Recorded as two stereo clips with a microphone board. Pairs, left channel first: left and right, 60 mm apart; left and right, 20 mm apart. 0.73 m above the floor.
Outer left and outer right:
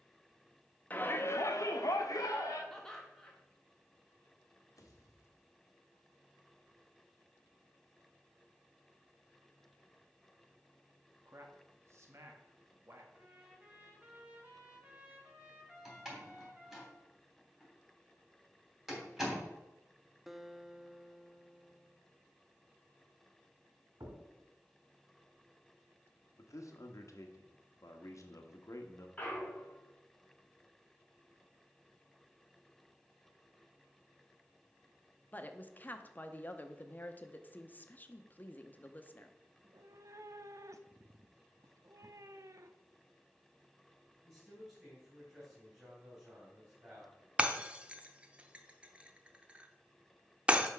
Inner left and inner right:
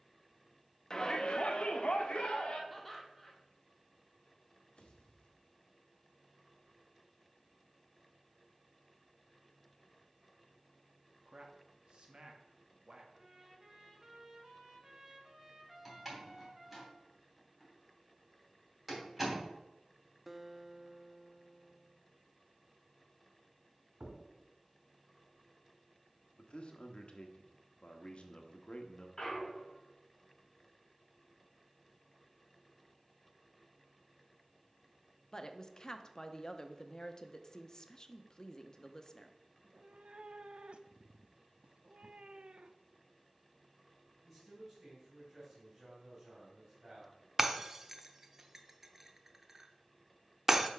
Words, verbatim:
Crack, smack, whack. But this undertaking, by reason of the great number, but it was capped by the other with a narrative that seemed especially pleasing to the listener. He still abstained from addressing Jean Valjean with his bow.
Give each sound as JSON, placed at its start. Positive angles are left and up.
{"t": 0.9, "sound": "a shout", "side_deg": 30, "distance_m": 1.1}
{"t": 2.7, "sound": "laughter", "side_deg": 10, "distance_m": 1.0}
{"t": 4.8, "sound": "a pop", "side_deg": 60, "distance_m": 1.6}
{"t": 11.2, "sound": "a man speaking", "side_deg": -50, "distance_m": 1.2}
{"t": 13.1, "sound": "a trumpet", "side_deg": -25, "distance_m": 1.8}
{"t": 15.8, "sound": "a door slam", "side_deg": -5, "distance_m": 3.0}
{"t": 20.3, "sound": "a guitar", "side_deg": -5, "distance_m": 0.6}
{"t": 24.0, "sound": "a thud", "side_deg": -75, "distance_m": 1.8}
{"t": 26.4, "sound": "a man speaking", "side_deg": 60, "distance_m": 1.2}
{"t": 29.2, "sound": "a clunk", "side_deg": 25, "distance_m": 1.8}
{"t": 35.3, "sound": "a woman speaking", "side_deg": 30, "distance_m": 0.7}
{"t": 39.6, "sound": "a cat meowing", "side_deg": -60, "distance_m": 0.5}
{"t": 44.2, "sound": "a man speaking", "side_deg": 0, "distance_m": 3.5}
{"t": 47.4, "sound": "breaking glass", "side_deg": -20, "distance_m": 0.7}